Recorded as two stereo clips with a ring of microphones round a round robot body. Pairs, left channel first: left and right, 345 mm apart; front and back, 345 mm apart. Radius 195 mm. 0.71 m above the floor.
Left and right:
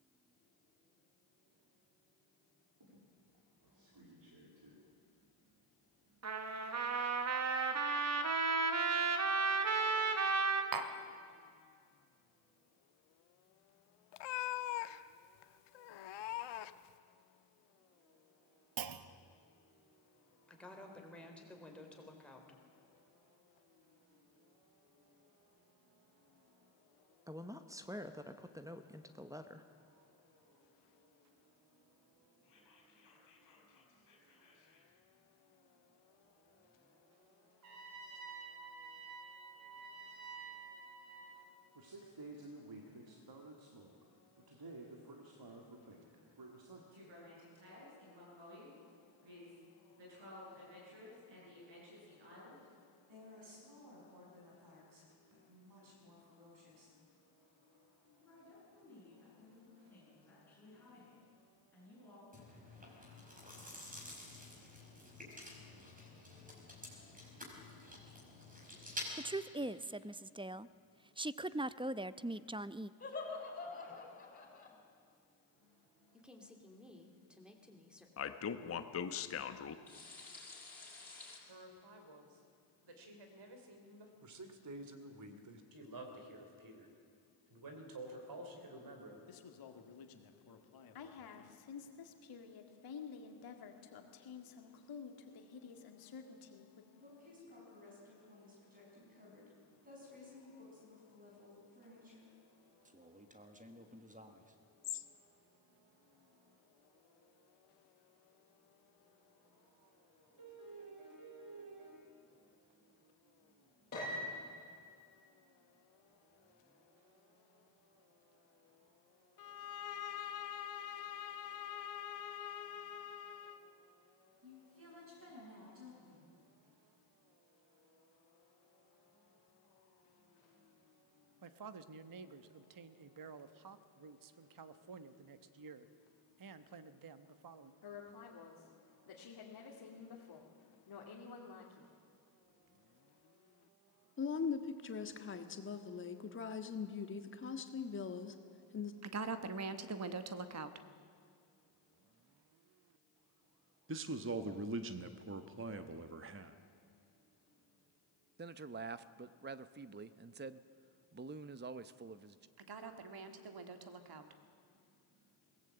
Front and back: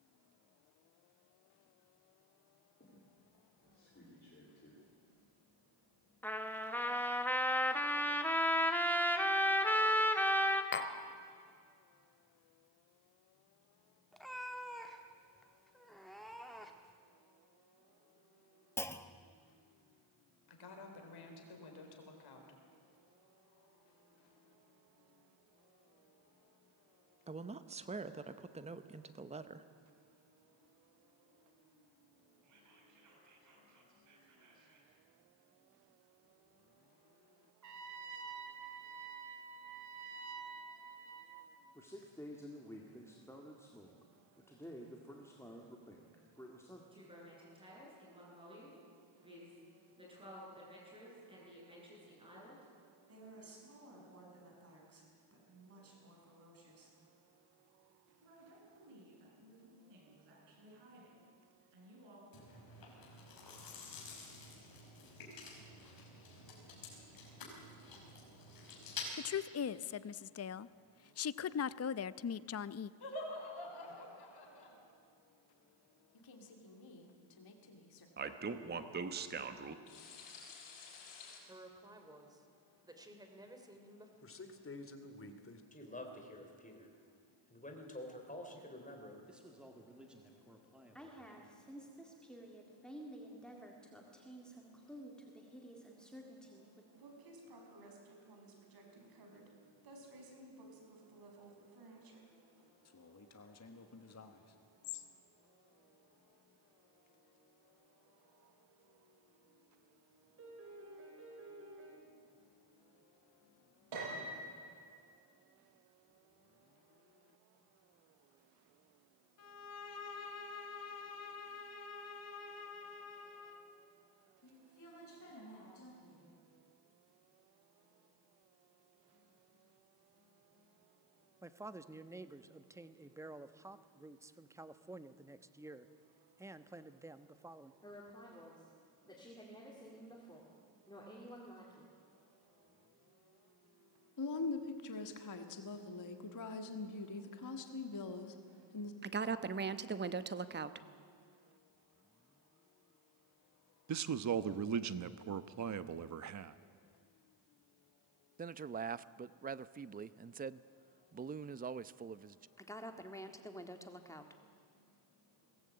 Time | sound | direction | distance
2.8 | a squeak | 65° right | 9.5 m
6.2 | a trumpet | 85° right | 1.4 m
10.7 | tapping | 60° right | 1.3 m
14.1 | a cat meowing | 90° left | 0.8 m
18.8 | a clunk | 80° right | 0.9 m
20.5 | a woman speaking | 5° left | 3.5 m
27.3 | a woman speaking | 155° right | 0.8 m
32.4 | whispering | 135° left | 6 m
37.6 | a trumpet | 140° right | 2.5 m
41.8 | a man speaking | 80° right | 2.0 m
46.9 | a woman speaking | 105° right | 9 m
53.1 | a woman speaking | 130° right | 6.5 m
58.2 | a woman speaking | 175° left | 7.5 m
62.3 | chewing | 25° right | 5 m
69.2 | a woman speaking | 20° right | 0.5 m
73.0 | laughter | 25° left | 5.5 m
76.1 | a woman speaking | 5° right | 3 m
78.2 | a man speaking | 125° left | 1.1 m
79.9 | frying | 5° left | 6.5 m
81.5 | a woman speaking | 100° right | 3 m
84.2 | a man speaking | 55° right | 2 m
85.7 | a man speaking | 70° right | 3.5 m
89.3 | a man speaking | 95° left | 1.8 m
91.0 | a woman speaking | 90° left | 1.9 m
96.9 | a woman speaking | 160° right | 5 m
102.8 | a man speaking | 25° right | 1.5 m
104.8 | a bird | 35° left | 0.8 m
110.4 | a piano | 130° right | 3.5 m
113.9 | a piano | 160° left | 8.5 m
119.4 | a violin | 55° left | 1.4 m
124.4 | a woman speaking | 50° right | 6.5 m
131.4 | a woman speaking | 100° right | 1.0 m
137.8 | a woman speaking | 80° left | 2.5 m
144.2 | a woman speaking | 35° left | 1.4 m
149.0 | a woman speaking | 125° right | 1.0 m
153.9 | a man speaking | 145° right | 0.8 m
158.4 | a man speaking | 130° right | 0.5 m
162.6 | a woman speaking | 80° right | 1.6 m